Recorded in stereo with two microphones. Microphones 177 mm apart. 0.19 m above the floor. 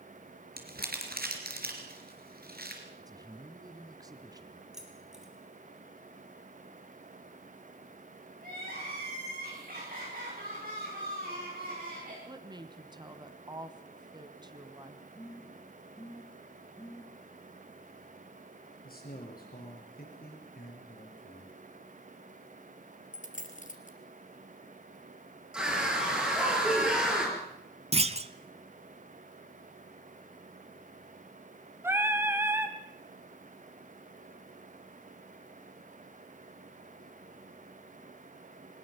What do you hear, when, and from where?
0.6 s crumpling: 65° right (ahead or behind), 3.5 m
3.0 s a man speaking: 20° right (ahead or behind), 1.3 m
4.7 s keys jangling: 5° right (ahead or behind), 3.5 m
8.4 s crying: 60° right (ahead or behind), 9.5 m
12.3 s a woman speaking: 25° right (ahead or behind), 1.2 m
15.1 s a phone buzzing: 20° left (ahead or behind), 4 m
18.8 s a man speaking: 65° left (ahead or behind), 4.5 m
23.1 s a dropped coin: 50° left (ahead or behind), 1.9 m
25.5 s a scream: 5° right (ahead or behind), 4.5 m
27.9 s a clunk: 40° right (ahead or behind), 0.7 m
31.8 s singing: 15° right (ahead or behind), 1.3 m